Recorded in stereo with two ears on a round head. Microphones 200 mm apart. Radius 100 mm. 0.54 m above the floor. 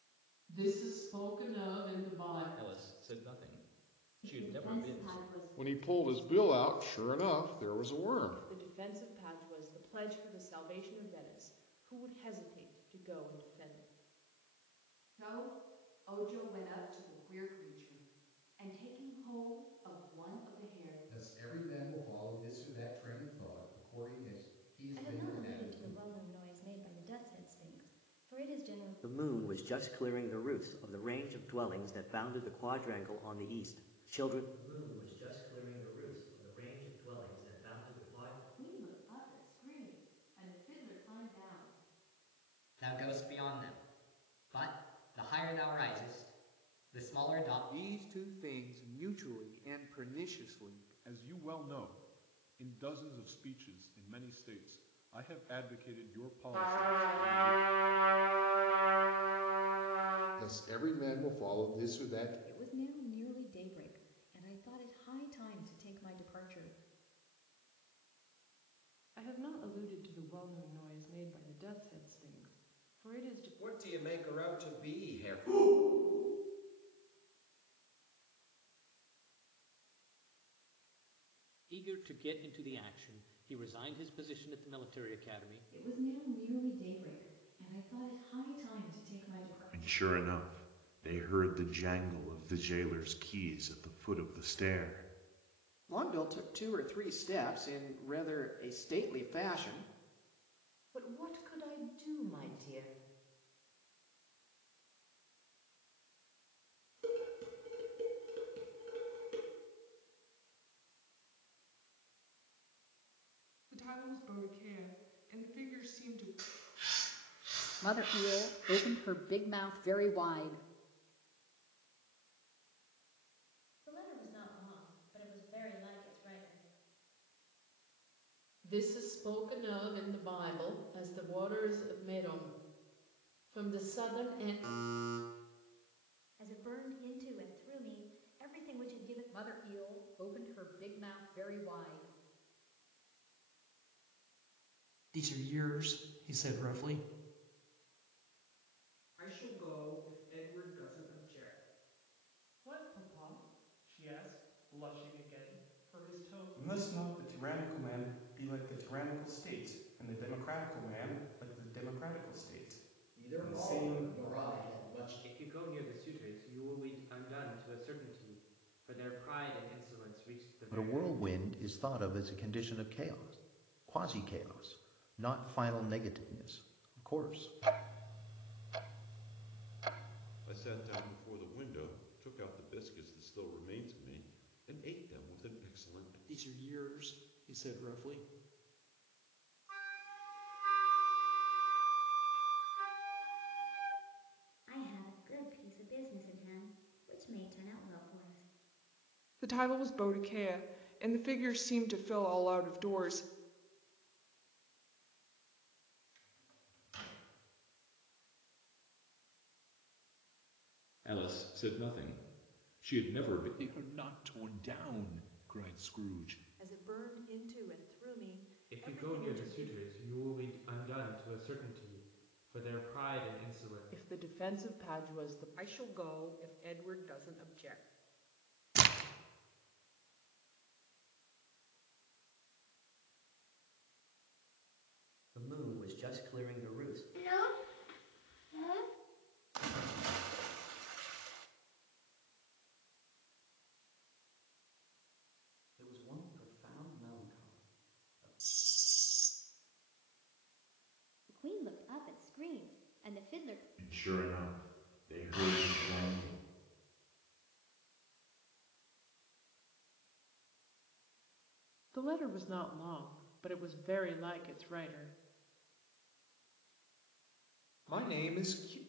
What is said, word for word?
This is spoken of in the Bible. Alice said nothing. She had never been so. When he pulled his bill out, sure enough, there was a worm. The defensive patch was the pledge for the salvation of Venice. Who would hesitate to go and defend it? So, Ojo went up to the queer creature, and taking hold of one of the hairs. Thus every man will follow this or that train of thought, according as he has been commanded. I have not alluded to the rumbling noise made by the Death's Head Sphinx, for it is generally... The moon was just clearing the roofs of the range of dwellings that bounded the quadrangle on the east. Children... The moon was just clearing the roofs of the range of dwellings that bounded the quadrangle. We looked up and screamed, and the fiddler climbed down. Thou goest beyond them, but the higher thou risest, the smaller doth... These two things mutually and perniciously, as you well know, in dozens of speeches in many states, I have advocated your policy. Thus every man will follow this or that. It was now nearly daybreak, and I thought it high time to take my departure. I have not alluded to the well-known noise made by the Death's Head Sphinx, for it is... What do you make her out to be, Herr? Eager to get into the action, he resigned his position at the military academy. It was now nearly daybreak, and I thought it high time to take my departure. And sure enough, they heard the jangle of the jailer's keys at the foot of the stair. Longbill took two or three steps in rather a stately fashion. But what could I do, my dear? The title was Beaurepaire, and the figures seemed to... Mother Eel opened her big mouth very wide. The letter was not long, but it was very like its writer. This is spoken of in the Bible as the waters of Merom, from the southern end. As it burned into and through me, everything which had given... Mother Eel opened her big mouth very wide. These are yours, he said roughly. I shall go if Edward doesn't object. What, Papa? She asked, blushing again, for his tone. We must not the tyrannical man be like the tyrannical state, and the democratical man like the democratical state. Neither the same nor I had much. If you go near the suitors, you will be undone to a certainty, for their pride and insolence reached the... But a whirlwind is thought of as a condition of chaos, quasi-chaos. Not final negativeness, of course. I sat down before the window, took out the biscuits that still remained to me, and ate them with an excellent... These are yours, he said roughly. I have a good piece of business in hand, which may turn out well for us. The title was Beaurepaire, and the figures seemed to fill all out of doors. Alice said nothing. She had never been... They are not torn down, cried Scrooge. As it burned into and through me... If you go near the suitors, you will be undone to a certainty, for their pride and insolence. If the defensive page was the... I shall go if Edward doesn't object. The moon was just clearing the roofs. No. Huh? There was one profound melancholy. The queen looked up and screamed, and the fiddler... And sure enough, they heard the jangle. The letter was not long, but it was very like its writer. My name is...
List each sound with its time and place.
0.5 s a woman speaking: 20° right (ahead or behind), 3.5 m
2.5 s a man speaking: 60° right (ahead or behind), 2.0 m
4.2 s a woman speaking: 70° left (ahead or behind), 4.5 m
5.6 s a man speaking: 30° left (ahead or behind), 0.7 m
8.3 s a woman speaking: 35° right (ahead or behind), 1.9 m
15.2 s a woman speaking: 50° right (ahead or behind), 4.5 m
21.1 s a man speaking: 50° left (ahead or behind), 4.5 m
25.0 s a woman speaking: 40° right (ahead or behind), 2.5 m
29.0 s a man speaking: 15° left (ahead or behind), 1.0 m
34.5 s a man speaking: 40° right (ahead or behind), 8 m
38.4 s a woman speaking: 10° left (ahead or behind), 4 m
42.8 s a man speaking: 55° left (ahead or behind), 1.9 m
47.7 s a man speaking: 15° right (ahead or behind), 0.6 m
51.0 s a man speaking: 10° right (ahead or behind), 0.8 m
56.5 s a trumpet: 65° right (ahead or behind), 3 m
60.4 s a man speaking: 20° left (ahead or behind), 1.5 m
62.5 s a woman speaking: 45° left (ahead or behind), 0.9 m
69.2 s a woman speaking: 5° right (ahead or behind), 1.7 m
73.6 s a man speaking: 45° left (ahead or behind), 2.5 m
75.5 s a shout: 10° left (ahead or behind), 5.5 m
81.7 s a man speaking: 20° right (ahead or behind), 0.7 m
85.7 s a woman speaking: 50° right (ahead or behind), 5.5 m
89.7 s a man speaking: 45° right (ahead or behind), 0.9 m
95.9 s a man speaking: 15° left (ahead or behind), 1.0 m
100.9 s a woman speaking: 10° right (ahead or behind), 3 m
107.0 s dishes clattering: 40° right (ahead or behind), 4.5 m
113.7 s a woman speaking: 60° right (ahead or behind), 2.5 m
116.4 s a bird: 65° right (ahead or behind), 1.6 m
117.8 s a woman speaking: 15° left (ahead or behind), 0.7 m
123.9 s a woman speaking: 25° left (ahead or behind), 3 m
128.6 s a woman speaking: 25° right (ahead or behind), 2.5 m
134.6 s a buzzer: 55° right (ahead or behind), 2 m
136.4 s a woman speaking: 50° right (ahead or behind), 2.5 m
139.3 s a woman speaking: 5° left (ahead or behind), 1.9 m
145.1 s a woman speaking: 45° right (ahead or behind), 1.4 m
149.2 s a woman speaking: 40° left (ahead or behind), 6 m
152.7 s a woman speaking: 10° right (ahead or behind), 4.5 m
156.6 s a man speaking: 15° left (ahead or behind), 3 m
163.2 s a man speaking: 50° right (ahead or behind), 7.5 m
165.2 s a man speaking: 50° right (ahead or behind), 1.7 m
170.7 s a man speaking: 5° right (ahead or behind), 0.8 m
177.6 s ticking: 20° right (ahead or behind), 0.6 m
180.5 s a man speaking: 50° left (ahead or behind), 1.2 m
186.3 s a woman speaking: 30° right (ahead or behind), 1.0 m
189.7 s a flute: 80° right, 1.5 m
194.7 s a woman speaking: 60° left (ahead or behind), 2.5 m
199.4 s a woman speaking: centre (ahead or behind), 0.7 m
206.2 s a microwave: 70° right (ahead or behind), 2.5 m
211.1 s a man speaking: 40° left (ahead or behind), 1.5 m
213.6 s a man speaking: 30° right (ahead or behind), 0.8 m
216.6 s a woman speaking: 65° right (ahead or behind), 1.6 m
218.7 s a man speaking: 40° right (ahead or behind), 1.6 m
223.9 s a woman speaking: 5° left (ahead or behind), 0.7 m
225.6 s a woman speaking: 5° right (ahead or behind), 1.2 m
228.8 s a crack: 50° right (ahead or behind), 0.6 m
235.3 s a man speaking: 45° right (ahead or behind), 1.8 m
237.2 s a child speaking: 55° left (ahead or behind), 0.6 m
239.6 s a splash: 75° right (ahead or behind), 0.7 m
245.8 s a man speaking: 60° right (ahead or behind), 2.5 m
248.4 s a rattle: 30° right (ahead or behind), 1.1 m
251.3 s a woman speaking: 30° right (ahead or behind), 0.7 m
253.8 s a man speaking: 35° right (ahead or behind), 1.9 m
255.3 s sawing: 65° left (ahead or behind), 3.5 m
261.9 s a woman speaking: 5° right (ahead or behind), 0.8 m
267.9 s a man speaking: 25° left (ahead or behind), 1.5 m